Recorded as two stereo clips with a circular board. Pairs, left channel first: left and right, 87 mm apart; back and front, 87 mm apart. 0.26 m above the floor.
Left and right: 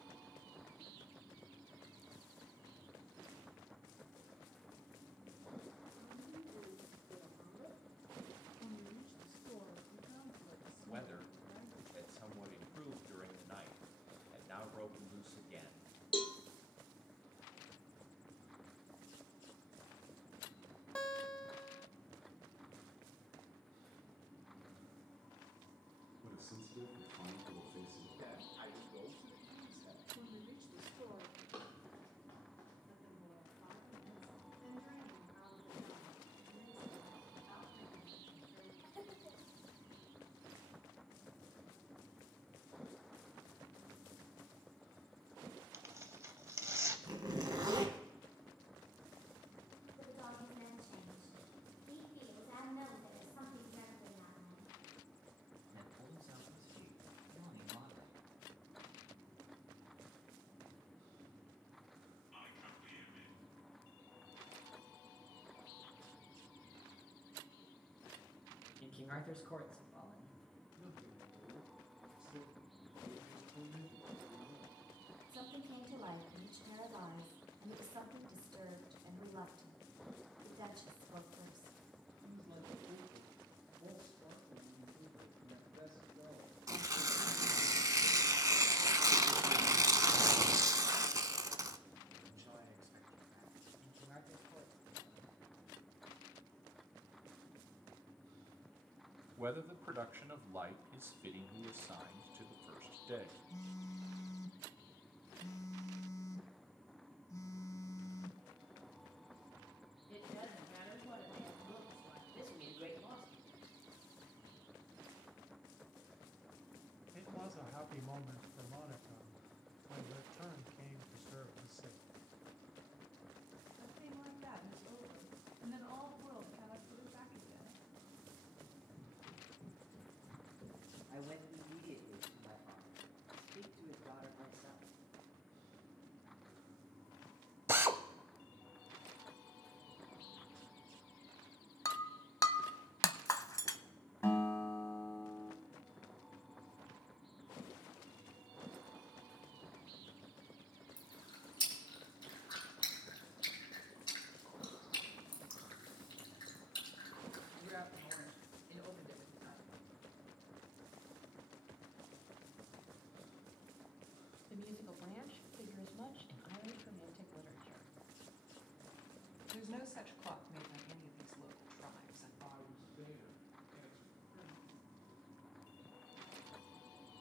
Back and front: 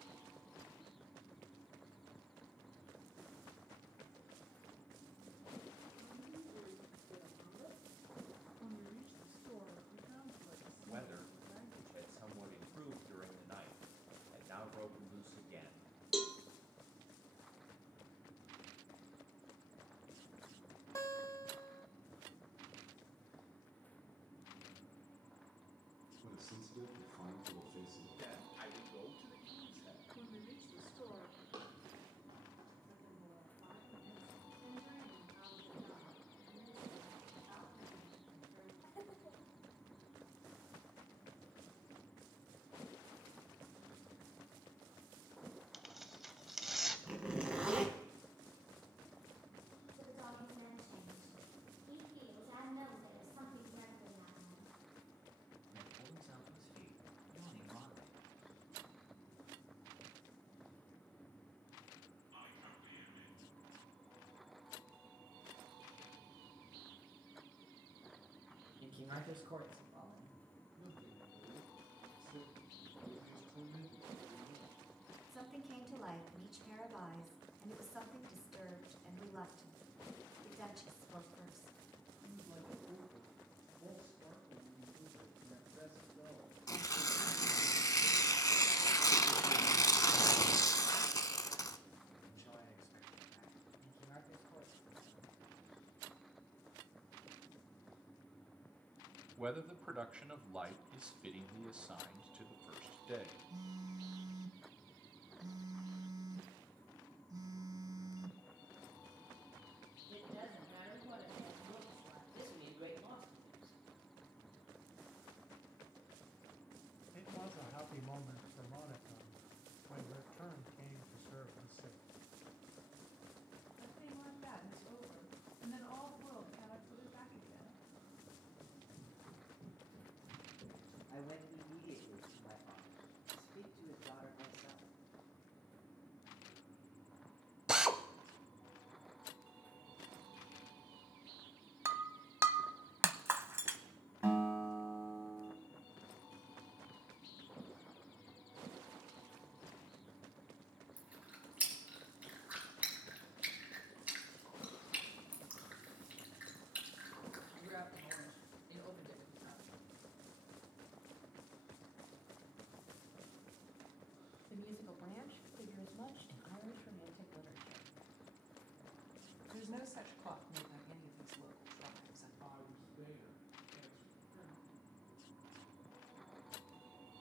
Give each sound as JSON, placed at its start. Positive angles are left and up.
{"t": 5.9, "sound": "a woman speaking", "azimuth_deg": -40, "distance_m": 5.5}
{"t": 8.6, "sound": "a woman speaking", "azimuth_deg": 70, "distance_m": 3.0}
{"t": 10.8, "sound": "a man speaking", "azimuth_deg": 0, "distance_m": 1.2}
{"t": 16.1, "sound": "a cowbell", "azimuth_deg": 85, "distance_m": 1.3}
{"t": 20.9, "sound": "a guitar", "azimuth_deg": 160, "distance_m": 0.8}
{"t": 26.2, "sound": "a man speaking", "azimuth_deg": -30, "distance_m": 4.0}
{"t": 28.2, "sound": "a man speaking", "azimuth_deg": -75, "distance_m": 3.0}
{"t": 30.1, "sound": "a woman speaking", "azimuth_deg": -110, "distance_m": 4.0}
{"t": 31.5, "sound": "running footsteps", "azimuth_deg": 25, "distance_m": 7.0}
{"t": 32.9, "sound": "a woman speaking", "azimuth_deg": 0, "distance_m": 4.5}
{"t": 38.8, "sound": "laughter", "azimuth_deg": 180, "distance_m": 1.4}
{"t": 45.7, "sound": "tearing paper", "azimuth_deg": -85, "distance_m": 0.7}
{"t": 47.1, "sound": "a zipper", "azimuth_deg": -75, "distance_m": 1.9}
{"t": 50.0, "sound": "a woman speaking", "azimuth_deg": 30, "distance_m": 6.5}
{"t": 55.7, "sound": "a man speaking", "azimuth_deg": -80, "distance_m": 2.5}
{"t": 62.3, "sound": "whispering", "azimuth_deg": 5, "distance_m": 5.0}
{"t": 68.8, "sound": "a man speaking", "azimuth_deg": 10, "distance_m": 3.0}
{"t": 70.8, "sound": "a man speaking", "azimuth_deg": -10, "distance_m": 4.5}
{"t": 75.3, "sound": "a woman speaking", "azimuth_deg": -85, "distance_m": 3.5}
{"t": 82.2, "sound": "a man speaking", "azimuth_deg": -60, "distance_m": 3.5}
{"t": 86.7, "sound": "tearing paper", "azimuth_deg": -135, "distance_m": 0.6}
{"t": 92.2, "sound": "a man speaking", "azimuth_deg": -135, "distance_m": 2.5}
{"t": 93.8, "sound": "a man speaking", "azimuth_deg": 175, "distance_m": 1.4}
{"t": 99.4, "sound": "a man speaking", "azimuth_deg": -65, "distance_m": 1.0}
{"t": 103.5, "sound": "a phone buzzing", "azimuth_deg": 40, "distance_m": 0.6}
{"t": 110.1, "sound": "a woman speaking", "azimuth_deg": 20, "distance_m": 2.5}
{"t": 112.3, "sound": "a man speaking", "azimuth_deg": -10, "distance_m": 5.5}
{"t": 117.1, "sound": "a man speaking", "azimuth_deg": 180, "distance_m": 0.9}
{"t": 123.8, "sound": "a woman speaking", "azimuth_deg": -135, "distance_m": 2.0}
{"t": 128.6, "sound": "running footsteps", "azimuth_deg": 35, "distance_m": 6.0}
{"t": 131.1, "sound": "a man speaking", "azimuth_deg": -145, "distance_m": 2.5}
{"t": 137.7, "sound": "a drill", "azimuth_deg": -70, "distance_m": 0.6}
{"t": 141.8, "sound": "breaking glass", "azimuth_deg": 55, "distance_m": 0.5}
{"t": 144.2, "sound": "a guitar", "azimuth_deg": 45, "distance_m": 1.8}
{"t": 151.0, "sound": "chewing", "azimuth_deg": 70, "distance_m": 3.5}
{"t": 157.5, "sound": "a man speaking", "azimuth_deg": -30, "distance_m": 3.0}
{"t": 164.5, "sound": "a woman speaking", "azimuth_deg": 150, "distance_m": 1.4}
{"t": 169.5, "sound": "a woman speaking", "azimuth_deg": 15, "distance_m": 2.0}
{"t": 172.4, "sound": "a woman speaking", "azimuth_deg": 10, "distance_m": 3.5}